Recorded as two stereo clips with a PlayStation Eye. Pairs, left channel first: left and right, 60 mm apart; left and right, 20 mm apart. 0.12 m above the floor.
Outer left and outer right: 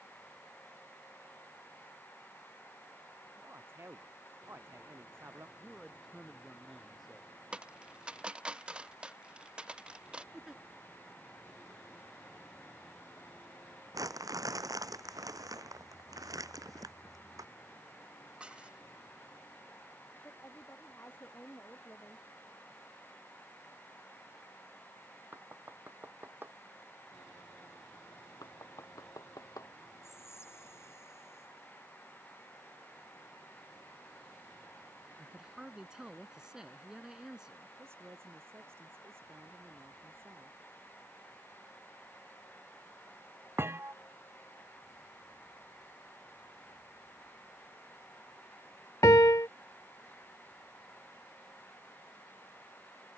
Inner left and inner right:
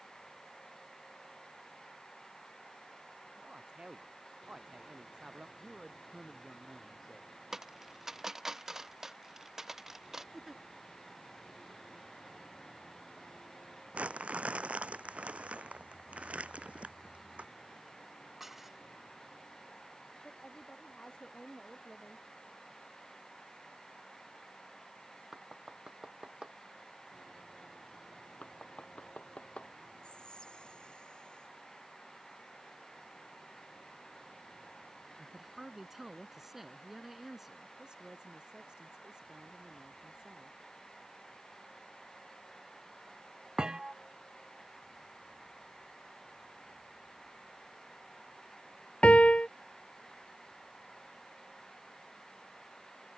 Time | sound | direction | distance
3.4 | a man speaking | 40° right (ahead or behind) | ?
5.6 | a man speaking | centre (ahead or behind) | ?
7.5 | a dropped coin | 15° right (ahead or behind) | ?
10.3 | a giggle | 10° right (ahead or behind) | ?
13.9 | crumpling | 80° right | ?
18.4 | dishes clattering | 15° right (ahead or behind) | ?
20.2 | a woman speaking | 30° left (ahead or behind) | ?
25.3 | knocking | 35° right (ahead or behind) | ?
28.4 | knocking | 70° left (ahead or behind) | ?
30.0 | whispering | 45° left (ahead or behind) | ?
35.2 | a man speaking | 10° right (ahead or behind) | ?
37.8 | a woman speaking | 40° right (ahead or behind) | ?
43.6 | a thud | 40° right (ahead or behind) | ?
49.0 | a piano | 70° left (ahead or behind) | ?